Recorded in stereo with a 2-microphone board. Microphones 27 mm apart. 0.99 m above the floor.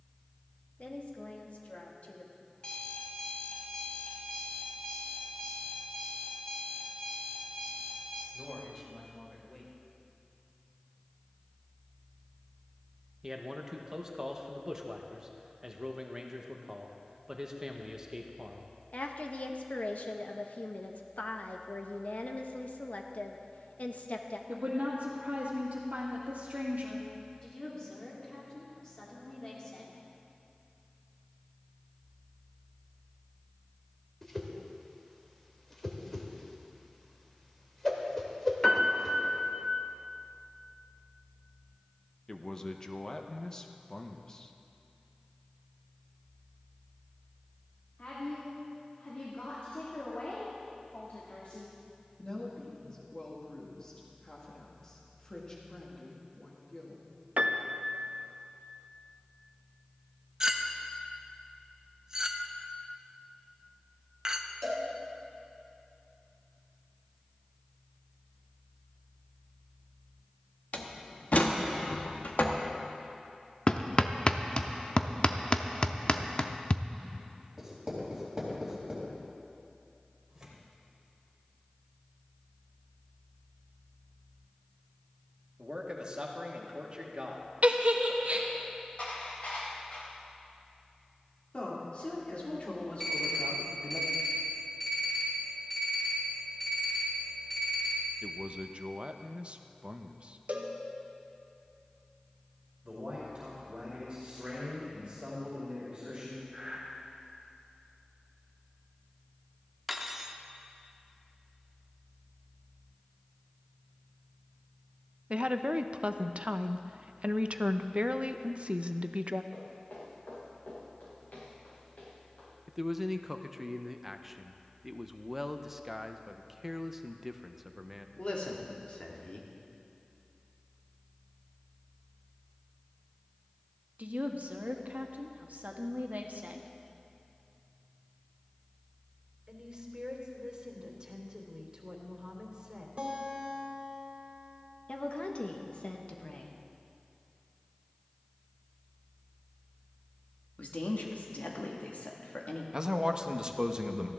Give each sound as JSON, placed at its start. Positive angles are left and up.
{"t": 0.8, "sound": "a woman speaking", "side_deg": 60, "distance_m": 1.8}
{"t": 2.5, "sound": "an alarm clock", "side_deg": 35, "distance_m": 4.0}
{"t": 8.3, "sound": "a man speaking", "side_deg": 20, "distance_m": 3.5}
{"t": 13.2, "sound": "a man speaking", "side_deg": -20, "distance_m": 1.1}
{"t": 18.9, "sound": "a woman speaking", "side_deg": 65, "distance_m": 1.1}
{"t": 24.5, "sound": "a woman speaking", "side_deg": -65, "distance_m": 1.8}
{"t": 27.4, "sound": "a woman speaking", "side_deg": 25, "distance_m": 3.5}
{"t": 34.2, "sound": "a whoosh", "side_deg": 15, "distance_m": 1.7}
{"t": 38.6, "sound": "a piano", "side_deg": 20, "distance_m": 2.5}
{"t": 42.3, "sound": "a man speaking", "side_deg": 25, "distance_m": 0.9}
{"t": 48.0, "sound": "a woman speaking", "side_deg": 70, "distance_m": 2.0}
{"t": 52.2, "sound": "a woman speaking", "side_deg": 25, "distance_m": 2.0}
{"t": 57.4, "sound": "a piano", "side_deg": -65, "distance_m": 0.7}
{"t": 60.4, "sound": "a clink", "side_deg": -20, "distance_m": 0.7}
{"t": 64.6, "sound": "a cowbell", "side_deg": 5, "distance_m": 3.0}
{"t": 70.7, "sound": "a door slam", "side_deg": 65, "distance_m": 1.2}
{"t": 73.7, "sound": "hammering", "side_deg": 35, "distance_m": 0.7}
{"t": 77.6, "sound": "writing", "side_deg": -10, "distance_m": 3.5}
{"t": 80.3, "sound": "tearing paper", "side_deg": -15, "distance_m": 3.0}
{"t": 85.6, "sound": "a man speaking", "side_deg": -35, "distance_m": 1.8}
{"t": 87.6, "sound": "a giggle", "side_deg": -60, "distance_m": 1.2}
{"t": 89.0, "sound": "dishes clattering", "side_deg": 55, "distance_m": 3.5}
{"t": 91.5, "sound": "a man speaking", "side_deg": 50, "distance_m": 3.0}
{"t": 93.0, "sound": "an alarm", "side_deg": 10, "distance_m": 5.5}
{"t": 98.2, "sound": "a man speaking", "side_deg": -45, "distance_m": 0.7}
{"t": 100.5, "sound": "a cowbell", "side_deg": -70, "distance_m": 1.5}
{"t": 102.8, "sound": "a man speaking", "side_deg": -35, "distance_m": 3.0}
{"t": 106.5, "sound": "breathing", "side_deg": -30, "distance_m": 3.0}
{"t": 109.9, "sound": "cutlery clinking", "side_deg": -5, "distance_m": 1.0}
{"t": 115.3, "sound": "a woman speaking", "side_deg": -50, "distance_m": 0.6}
{"t": 119.5, "sound": "footsteps", "side_deg": 80, "distance_m": 5.5}
{"t": 122.7, "sound": "a man speaking", "side_deg": -10, "distance_m": 0.6}
{"t": 128.2, "sound": "a man speaking", "side_deg": 45, "distance_m": 2.0}
{"t": 134.0, "sound": "a woman speaking", "side_deg": -75, "distance_m": 1.2}
{"t": 139.5, "sound": "a woman speaking", "side_deg": -30, "distance_m": 3.0}
{"t": 143.0, "sound": "a guitar", "side_deg": -45, "distance_m": 3.0}
{"t": 144.9, "sound": "a woman speaking", "side_deg": 50, "distance_m": 1.3}
{"t": 150.6, "sound": "a woman speaking", "side_deg": 75, "distance_m": 1.7}
{"t": 152.7, "sound": "a man speaking", "side_deg": -30, "distance_m": 1.0}